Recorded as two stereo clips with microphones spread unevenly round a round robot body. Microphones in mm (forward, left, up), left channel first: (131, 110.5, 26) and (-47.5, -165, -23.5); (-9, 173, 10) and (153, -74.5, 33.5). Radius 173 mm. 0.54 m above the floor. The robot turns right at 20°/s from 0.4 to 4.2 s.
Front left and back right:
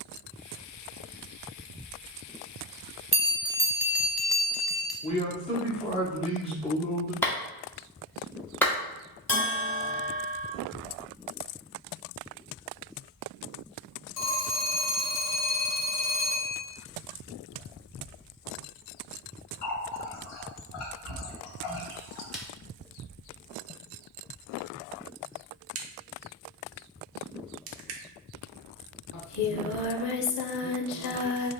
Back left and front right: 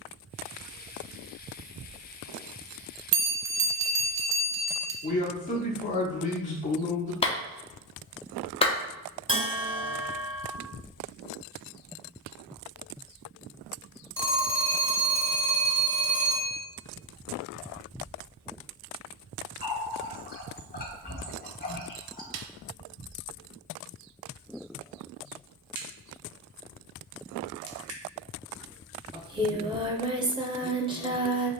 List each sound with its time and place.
3.1 s a bell: 50° right, 0.7 m; by 4.9 s 25° right, 0.7 m
5.0 s a man speaking: 125° left, 1.3 m
7.2 s a clap: 155° left, 0.7 m
9.3 s a bell: straight ahead, 1.4 m
14.2 s a phone ringing: 40° left, 2.0 m
19.6 s a running tap: 65° left, 2 m
22.3 s a snare drum: 30° right, 0.7 m
25.8 s a crack: 100° right, 0.8 m
29.1 s singing: 20° left, 0.7 m